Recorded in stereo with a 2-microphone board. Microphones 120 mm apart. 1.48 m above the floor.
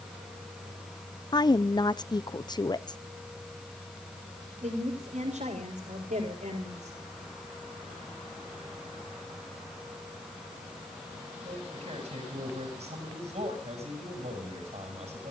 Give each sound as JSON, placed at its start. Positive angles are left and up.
{"t": 1.3, "sound": "a woman speaking", "side_deg": 35, "distance_m": 0.6}
{"t": 4.6, "sound": "a woman speaking", "side_deg": -80, "distance_m": 4.0}
{"t": 11.4, "sound": "a man speaking", "side_deg": -60, "distance_m": 8.0}